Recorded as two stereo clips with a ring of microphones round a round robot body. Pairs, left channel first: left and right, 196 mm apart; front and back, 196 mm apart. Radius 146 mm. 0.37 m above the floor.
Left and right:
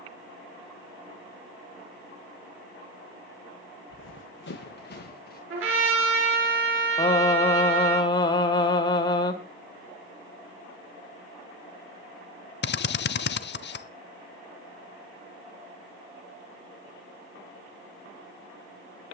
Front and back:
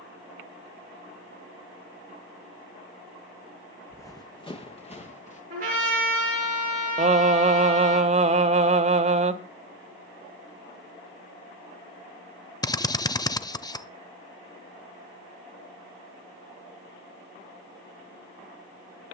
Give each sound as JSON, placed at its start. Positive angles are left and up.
{"t": 3.9, "sound": "running footsteps", "azimuth_deg": 80, "distance_m": 1.5}
{"t": 5.5, "sound": "a trumpet", "azimuth_deg": -120, "distance_m": 5.0}
{"t": 7.0, "sound": "singing", "azimuth_deg": 150, "distance_m": 1.5}
{"t": 12.6, "sound": "a drill", "azimuth_deg": 70, "distance_m": 0.8}